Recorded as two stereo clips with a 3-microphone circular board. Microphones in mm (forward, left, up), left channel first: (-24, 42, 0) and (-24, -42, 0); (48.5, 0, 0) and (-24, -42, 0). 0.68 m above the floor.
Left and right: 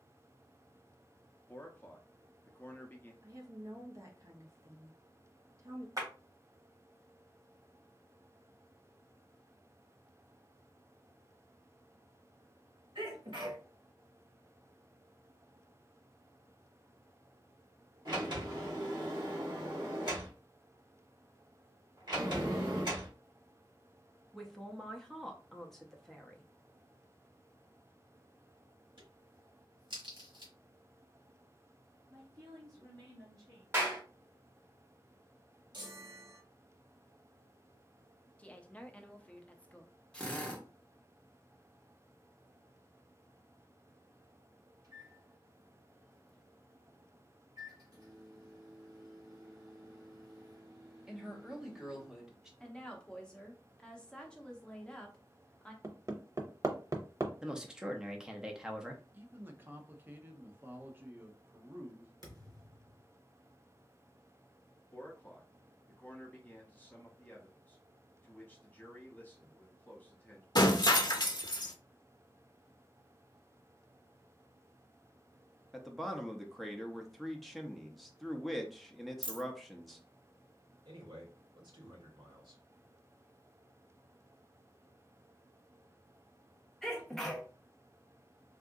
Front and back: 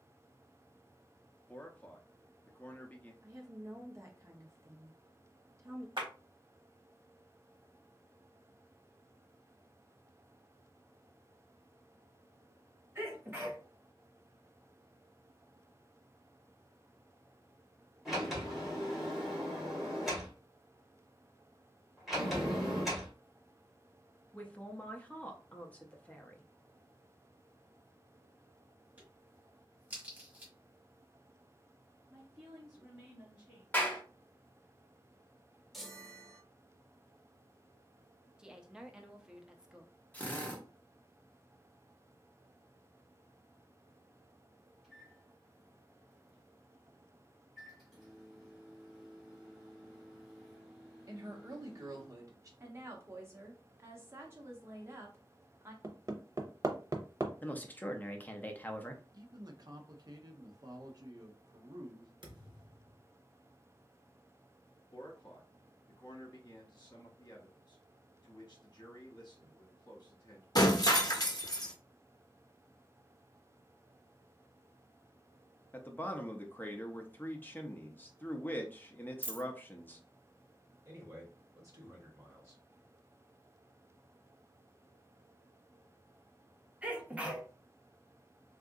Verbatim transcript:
Four o'clock. The coroner began. I have known that kind of thing. Tell me. With all my heart, answered the fairy. My feelings remain unchanged. She ate no animal food at school. In her early girlhood. And now, Poyser, as Satchel is laid up, I... The most extraordinary candidate, however. Even the complicated mythology of Peru. Four o'clock. The coroner began to sum up the evidence, to which the jury listened with close attention. At the bottom of the crater were three chimneys, through which, in its eruptions... Anyway, what's two hundred miles?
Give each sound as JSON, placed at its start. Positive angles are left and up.
{"t": 1.3, "sound": "a man speaking", "azimuth_deg": 70, "distance_m": 0.7}
{"t": 3.2, "sound": "a woman speaking", "azimuth_deg": -120, "distance_m": 0.9}
{"t": 6.0, "sound": "a clap", "azimuth_deg": -130, "distance_m": 1.3}
{"t": 12.9, "sound": "a sneeze", "azimuth_deg": -90, "distance_m": 1.6}
{"t": 18.1, "sound": "a sliding door", "azimuth_deg": -65, "distance_m": 1.8}
{"t": 24.3, "sound": "a man speaking", "azimuth_deg": 5, "distance_m": 0.6}
{"t": 29.0, "sound": "a crack", "azimuth_deg": -80, "distance_m": 1.5}
{"t": 32.1, "sound": "a woman speaking", "azimuth_deg": -100, "distance_m": 1.6}
{"t": 33.7, "sound": "a clap", "azimuth_deg": -35, "distance_m": 1.1}
{"t": 35.7, "sound": "a chime", "azimuth_deg": -60, "distance_m": 0.9}
{"t": 38.4, "sound": "a woman speaking", "azimuth_deg": 140, "distance_m": 0.5}
{"t": 40.1, "sound": "a drill", "azimuth_deg": 35, "distance_m": 1.0}
{"t": 44.8, "sound": "a microwave", "azimuth_deg": -65, "distance_m": 1.7}
{"t": 51.1, "sound": "a woman speaking", "azimuth_deg": -170, "distance_m": 1.1}
{"t": 52.6, "sound": "a woman speaking", "azimuth_deg": 165, "distance_m": 0.7}
{"t": 55.8, "sound": "hammering", "azimuth_deg": -120, "distance_m": 0.5}
{"t": 57.4, "sound": "a man speaking", "azimuth_deg": -15, "distance_m": 0.5}
{"t": 59.1, "sound": "a man speaking", "azimuth_deg": -145, "distance_m": 0.6}
{"t": 62.2, "sound": "a thud", "azimuth_deg": -130, "distance_m": 1.2}
{"t": 64.8, "sound": "a man speaking", "azimuth_deg": 25, "distance_m": 0.9}
{"t": 70.5, "sound": "breaking glass", "azimuth_deg": 65, "distance_m": 0.7}
{"t": 75.7, "sound": "a man speaking", "azimuth_deg": 0, "distance_m": 0.5}
{"t": 79.2, "sound": "a dropped coin", "azimuth_deg": -80, "distance_m": 0.6}
{"t": 80.8, "sound": "a man speaking", "azimuth_deg": -95, "distance_m": 2.0}
{"t": 86.8, "sound": "a sneeze", "azimuth_deg": 165, "distance_m": 1.0}